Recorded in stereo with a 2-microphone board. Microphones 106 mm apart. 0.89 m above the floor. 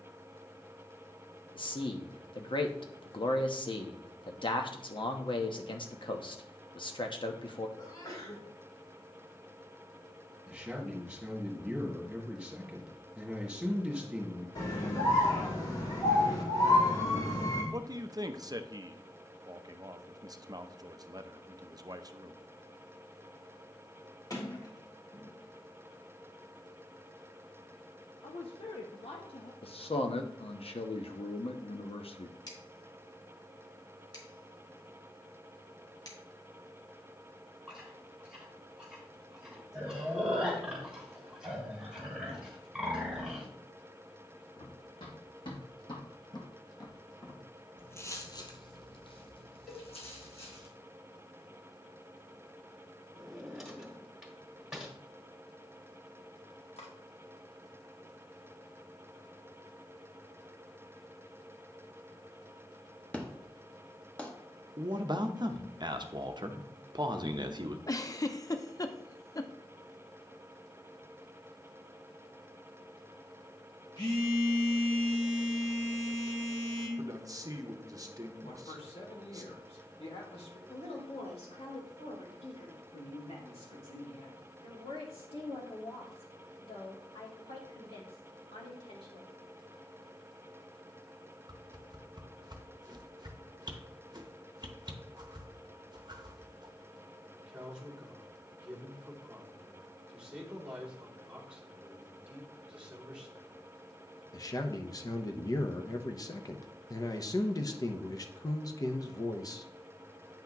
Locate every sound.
1.6 s a man speaking: 50° left (ahead or behind), 1.0 m
7.8 s a sneeze: 40° left (ahead or behind), 4 m
10.5 s a man speaking: 10° right (ahead or behind), 1.6 m
14.6 s a scream: 45° left (ahead or behind), 2.5 m
17.7 s a man speaking: 35° right (ahead or behind), 0.5 m
24.3 s a sliding door: 35° left (ahead or behind), 1.7 m
28.2 s a woman speaking: 65° left (ahead or behind), 0.8 m
29.6 s a man speaking: 65° left (ahead or behind), 0.9 m
32.5 s scissors: 40° left (ahead or behind), 1.9 m
37.7 s chewing: 5° right (ahead or behind), 3.5 m
44.6 s running footsteps: 60° left (ahead or behind), 2.5 m; by 47.4 s 25° left (ahead or behind), 1.6 m
47.8 s footsteps: 20° left (ahead or behind), 1.2 m; by 50.7 s 75° left (ahead or behind), 3 m
49.7 s a cowbell: 5° left (ahead or behind), 2.5 m
53.2 s a drawer: 5° right (ahead or behind), 1.5 m
56.8 s cutlery clinking: 80° left, 1.1 m
63.1 s an explosion: 15° left (ahead or behind), 1.1 m
64.8 s a man speaking: 45° right (ahead or behind), 0.8 m
67.9 s a giggle: 35° left (ahead or behind), 0.5 m
74.0 s a phone buzzing: 45° left (ahead or behind), 3 m
77.0 s a man speaking: 35° right (ahead or behind), 0.9 m
78.4 s a man speaking: 75° left (ahead or behind), 2.5 m
80.7 s a woman speaking: 80° left, 3.5 m
82.9 s a man speaking: 80° left, 5 m
84.6 s a woman speaking: 60° left (ahead or behind), 1.7 m
91.5 s a whoosh: 40° right (ahead or behind), 0.8 m
97.3 s a man speaking: 10° right (ahead or behind), 2.5 m
104.3 s a man speaking: 35° left (ahead or behind), 0.8 m